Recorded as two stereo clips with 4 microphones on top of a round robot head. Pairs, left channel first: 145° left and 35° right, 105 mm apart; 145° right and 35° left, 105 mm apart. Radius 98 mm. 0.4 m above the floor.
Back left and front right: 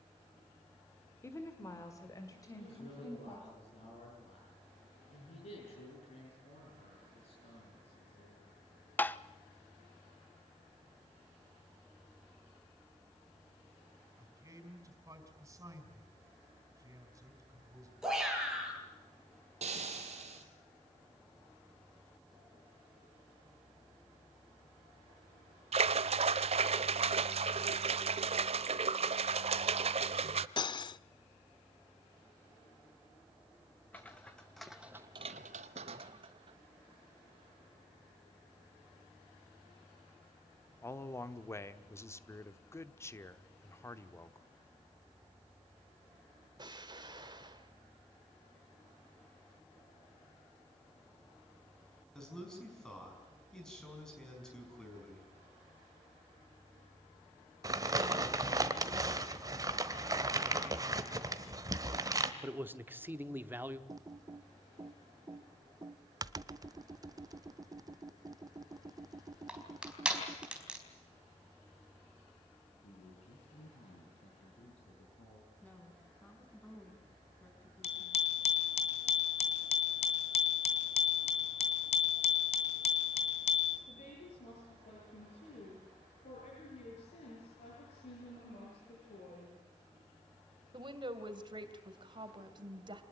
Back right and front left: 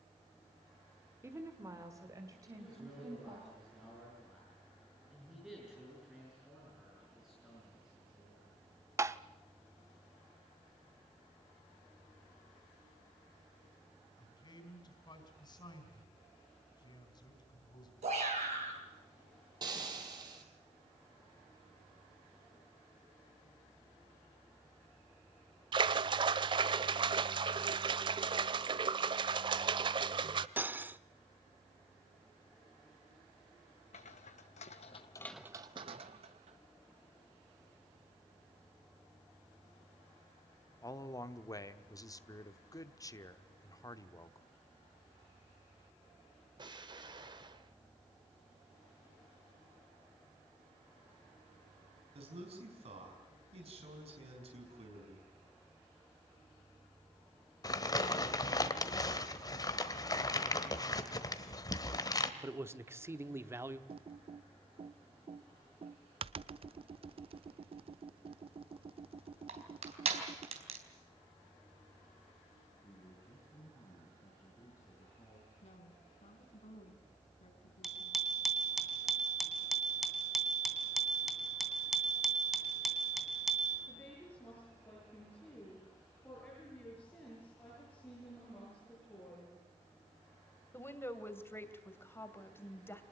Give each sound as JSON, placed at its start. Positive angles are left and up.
{"t": 1.2, "sound": "a woman speaking", "azimuth_deg": 90, "distance_m": 1.8}
{"t": 2.6, "sound": "a man speaking", "azimuth_deg": 120, "distance_m": 6.5}
{"t": 9.0, "sound": "tapping", "azimuth_deg": 80, "distance_m": 0.7}
{"t": 14.2, "sound": "a man speaking", "azimuth_deg": -95, "distance_m": 4.5}
{"t": 18.0, "sound": "a shout", "azimuth_deg": 50, "distance_m": 8.5}
{"t": 19.6, "sound": "frying", "azimuth_deg": -15, "distance_m": 2.5}
{"t": 25.7, "sound": "a splash", "azimuth_deg": -10, "distance_m": 0.5}
{"t": 30.6, "sound": "cutlery clinking", "azimuth_deg": 105, "distance_m": 0.5}
{"t": 33.9, "sound": "footsteps", "azimuth_deg": -140, "distance_m": 2.0}
{"t": 40.8, "sound": "a man speaking", "azimuth_deg": -170, "distance_m": 1.1}
{"t": 46.6, "sound": "an explosion", "azimuth_deg": 0, "distance_m": 1.8}
{"t": 52.1, "sound": "a man speaking", "azimuth_deg": 60, "distance_m": 5.0}
{"t": 57.6, "sound": "crumpling", "azimuth_deg": -90, "distance_m": 1.4}
{"t": 62.4, "sound": "a man speaking", "azimuth_deg": 10, "distance_m": 1.2}
{"t": 63.9, "sound": "typing on a keyboard", "azimuth_deg": 15, "distance_m": 0.6}
{"t": 69.5, "sound": "crushing", "azimuth_deg": 45, "distance_m": 4.0}
{"t": 72.8, "sound": "a man speaking", "azimuth_deg": 155, "distance_m": 5.0}
{"t": 75.6, "sound": "a woman speaking", "azimuth_deg": -140, "distance_m": 5.0}
{"t": 77.8, "sound": "a bicycle bell", "azimuth_deg": 125, "distance_m": 3.0}
{"t": 83.9, "sound": "a woman speaking", "azimuth_deg": 140, "distance_m": 8.5}
{"t": 90.7, "sound": "a woman speaking", "azimuth_deg": -75, "distance_m": 2.5}